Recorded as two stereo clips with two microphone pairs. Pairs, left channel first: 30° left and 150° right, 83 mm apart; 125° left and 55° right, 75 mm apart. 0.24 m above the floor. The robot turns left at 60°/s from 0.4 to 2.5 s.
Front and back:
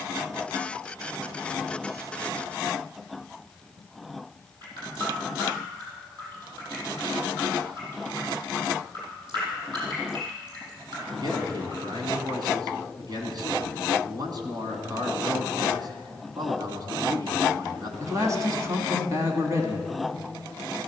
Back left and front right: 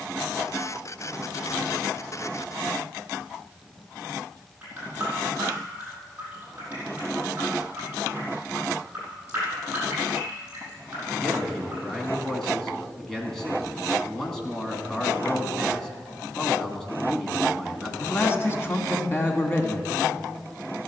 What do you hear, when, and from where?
4.6 s a running tap: 125° right, 5 m
11.1 s a man speaking: 155° right, 2.5 m
18.0 s a man speaking: 175° left, 2 m